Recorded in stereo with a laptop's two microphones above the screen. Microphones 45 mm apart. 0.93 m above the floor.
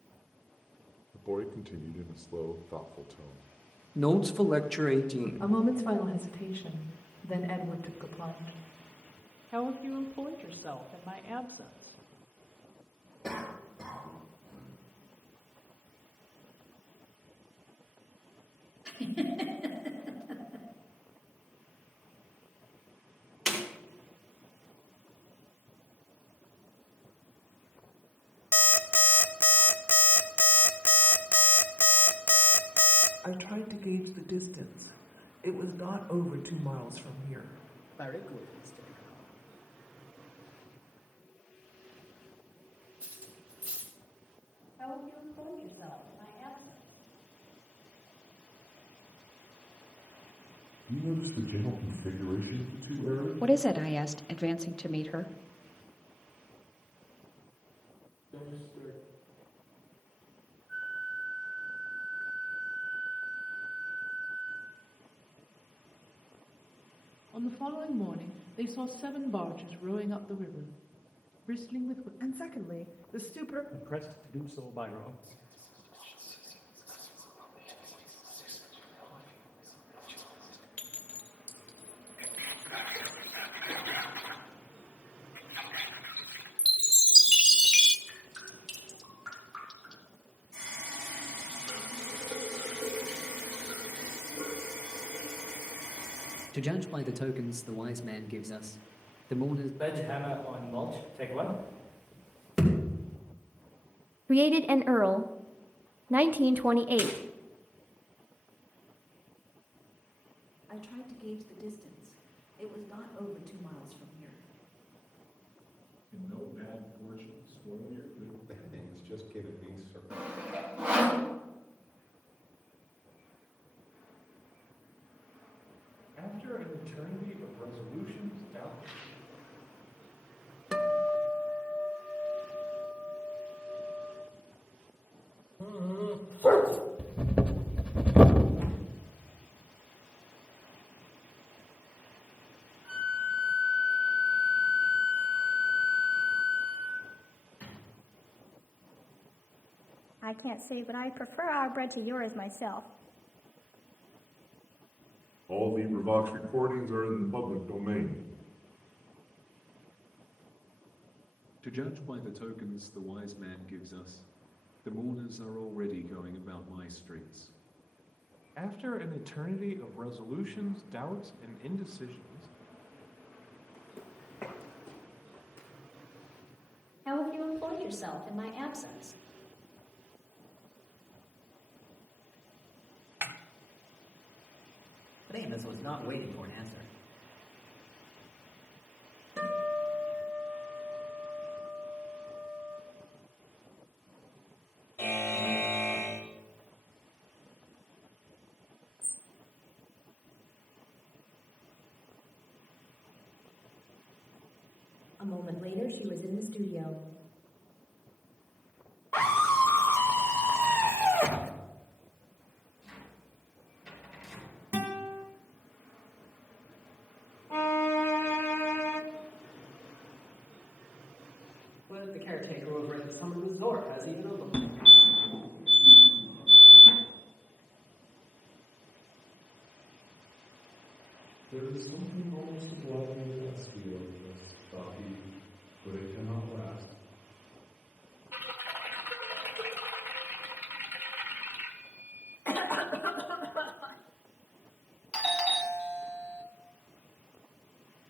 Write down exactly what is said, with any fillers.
The boy continued in a slow, thoughtful tone. Notes for Lecture eighteen. A moment's final hesitation. Then Edward took the plunge. How have you employed yourself in my absence? I tried to gauge the distance. It was not over two miles from here. Very good, Mister How have you employed yourself in my absence? You noticed the general configuration of the two areas? What is it? I asked, advancing to meet her. On the following morning, they saw seven barges rowing up the river, bristling with whip. And secondly, the stupor... Impressed to do so by Rob. To judge by the tokens the wise man gives us, the mourners... Bed, hammer, on mulch. Take one. Created an Earl, nineteen twenty-eight. I tried to gauge the distance. It was not over two miles from here. And no bad fortune spoil your good things. Just give it me, sir. After an eternity of resolutions, doubt. I can't say, but I prefer our bread to yours myself. All LibriVox recordings are in the public domain. To judge by the tokens the wise man gives us, the mourners are already going about my streets. After an eternity of resolutions, doubts, and indecisions. How have you employed yourself in my absence? Amos was not waiting for an answer. A moment later, she was in the studio. The caretaker over at the summer resort has even opened. There is something almost blinding in us feel of this, thought he, but it cannot last.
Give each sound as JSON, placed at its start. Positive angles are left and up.
{"t": 1.1, "sound": "a man speaking", "side_deg": 0, "distance_m": 0.7}
{"t": 4.0, "sound": "a man speaking", "side_deg": 5, "distance_m": 0.9}
{"t": 5.4, "sound": "a woman speaking", "side_deg": 55, "distance_m": 1.6}
{"t": 9.5, "sound": "a woman speaking", "side_deg": -30, "distance_m": 0.8}
{"t": 13.2, "sound": "a cough", "side_deg": -5, "distance_m": 5.5}
{"t": 18.9, "sound": "a giggle", "side_deg": -15, "distance_m": 2.5}
{"t": 23.5, "sound": "a snare drum", "side_deg": 0, "distance_m": 2.0}
{"t": 28.5, "sound": "an alarm clock", "side_deg": 50, "distance_m": 0.7}
{"t": 33.2, "sound": "a woman speaking", "side_deg": -60, "distance_m": 1.2}
{"t": 38.0, "sound": "a man speaking", "side_deg": 70, "distance_m": 1.3}
{"t": 43.0, "sound": "cutlery clinking", "side_deg": -30, "distance_m": 2.5}
{"t": 44.8, "sound": "a woman speaking", "side_deg": 50, "distance_m": 4.0}
{"t": 50.9, "sound": "a man speaking", "side_deg": -60, "distance_m": 4.5}
{"t": 53.4, "sound": "a woman speaking", "side_deg": 15, "distance_m": 0.6}
{"t": 58.3, "sound": "footsteps", "side_deg": 65, "distance_m": 3.0}
{"t": 60.7, "sound": "a flute", "side_deg": 40, "distance_m": 1.7}
{"t": 67.3, "sound": "a woman speaking", "side_deg": 25, "distance_m": 1.1}
{"t": 72.2, "sound": "a woman speaking", "side_deg": 40, "distance_m": 0.8}
{"t": 73.7, "sound": "a man speaking", "side_deg": 70, "distance_m": 0.8}
{"t": 75.2, "sound": "whispering", "side_deg": 40, "distance_m": 2.0}
{"t": 80.8, "sound": "a clink", "side_deg": 55, "distance_m": 3.0}
{"t": 82.2, "sound": "a squeak", "side_deg": -40, "distance_m": 1.5}
{"t": 86.6, "sound": "a chime", "side_deg": -20, "distance_m": 0.7}
{"t": 88.1, "sound": "dripping", "side_deg": -10, "distance_m": 4.0}
{"t": 90.5, "sound": "a running tap", "side_deg": 15, "distance_m": 5.0}
{"t": 96.5, "sound": "a man speaking", "side_deg": 5, "distance_m": 0.8}
{"t": 99.8, "sound": "hammering", "side_deg": 0, "distance_m": 2.5}
{"t": 104.3, "sound": "a woman speaking", "side_deg": -45, "distance_m": 0.5}
{"t": 107.0, "sound": "a snare drum", "side_deg": -55, "distance_m": 2.5}
{"t": 110.7, "sound": "a woman speaking", "side_deg": 15, "distance_m": 2.0}
{"t": 116.1, "sound": "a man speaking", "side_deg": 50, "distance_m": 6.0}
{"t": 118.5, "sound": "a man speaking", "side_deg": -5, "distance_m": 4.0}
{"t": 120.1, "sound": "sawing", "side_deg": -25, "distance_m": 3.0}
{"t": 126.2, "sound": "a man speaking", "side_deg": 20, "distance_m": 5.0}
{"t": 128.8, "sound": "a rattle", "side_deg": -5, "distance_m": 3.0}
{"t": 130.7, "sound": "a guitar", "side_deg": -10, "distance_m": 0.8}
{"t": 135.6, "sound": "a dog barking", "side_deg": 45, "distance_m": 1.7}
{"t": 137.0, "sound": "breathing", "side_deg": -25, "distance_m": 0.7}
{"t": 138.6, "sound": "a cupboard door", "side_deg": 80, "distance_m": 3.5}
{"t": 142.8, "sound": "a flute", "side_deg": 50, "distance_m": 4.0}
{"t": 147.6, "sound": "a drawer", "side_deg": 35, "distance_m": 4.0}
{"t": 150.2, "sound": "a woman speaking", "side_deg": 65, "distance_m": 0.6}
{"t": 155.5, "sound": "a man speaking", "side_deg": -55, "distance_m": 1.2}
{"t": 161.6, "sound": "a man speaking", "side_deg": 30, "distance_m": 1.2}
{"t": 168.6, "sound": "a man speaking", "side_deg": -15, "distance_m": 0.8}
{"t": 173.7, "sound": "footsteps", "side_deg": 75, "distance_m": 3.5}
{"t": 177.1, "sound": "a woman speaking", "side_deg": 5, "distance_m": 3.0}
{"t": 183.2, "sound": "a snare drum", "side_deg": -55, "distance_m": 1.0}
{"t": 185.3, "sound": "a man speaking", "side_deg": 75, "distance_m": 2.0}
{"t": 189.4, "sound": "a guitar", "side_deg": -15, "distance_m": 4.5}
{"t": 195.0, "sound": "a buzzer", "side_deg": 75, "distance_m": 4.5}
{"t": 199.0, "sound": "a bird", "side_deg": 50, "distance_m": 0.6}
{"t": 205.2, "sound": "a woman speaking", "side_deg": 65, "distance_m": 2.5}
{"t": 209.1, "sound": "a scream", "side_deg": 75, "distance_m": 2.0}
{"t": 212.8, "sound": "a cupboard door", "side_deg": 0, "distance_m": 5.0}
{"t": 214.7, "sound": "a guitar", "side_deg": -65, "distance_m": 2.0}
{"t": 217.5, "sound": "a violin", "side_deg": 80, "distance_m": 1.6}
{"t": 221.9, "sound": "a man speaking", "side_deg": 75, "distance_m": 7.0}
{"t": 224.5, "sound": "a fire alarm", "side_deg": 45, "distance_m": 2.0}
{"t": 231.5, "sound": "a man speaking", "side_deg": 0, "distance_m": 4.5}
{"t": 238.3, "sound": "typing on a keyboard", "side_deg": -55, "distance_m": 1.6}
{"t": 242.4, "sound": "a cough", "side_deg": 45, "distance_m": 1.2}
{"t": 245.1, "sound": "a doorbell", "side_deg": 25, "distance_m": 0.7}